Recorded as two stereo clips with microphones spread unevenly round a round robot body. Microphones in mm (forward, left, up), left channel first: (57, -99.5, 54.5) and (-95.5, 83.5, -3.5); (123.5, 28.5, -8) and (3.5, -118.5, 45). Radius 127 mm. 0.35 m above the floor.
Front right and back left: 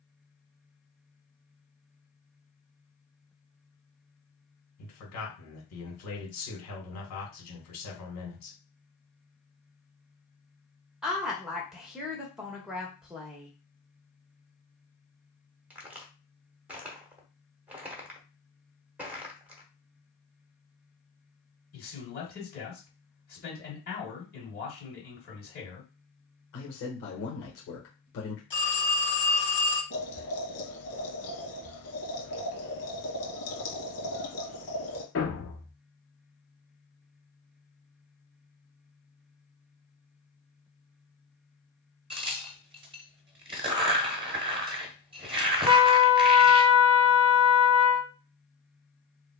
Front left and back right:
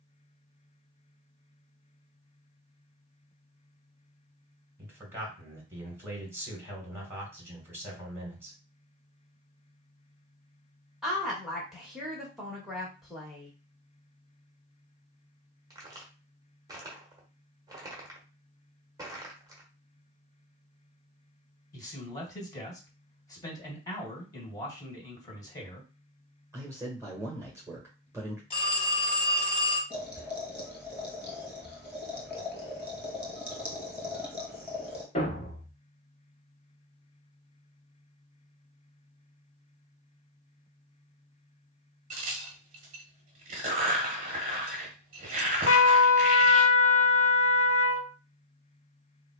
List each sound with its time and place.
4.8 s a man speaking: 40° right, 2.5 m
11.0 s a woman speaking: 95° left, 0.9 m
15.7 s a crack: 145° left, 1.0 m
21.7 s a man speaking: 5° left, 1.9 m
26.5 s a man speaking: 40° right, 1.1 m
28.5 s a phone ringing: straight ahead, 1.8 m
29.9 s boiling: 45° right, 1.5 m
35.1 s a thud: 10° right, 1.4 m
42.1 s a crack: 170° left, 1.0 m
45.7 s a trumpet: 55° left, 0.7 m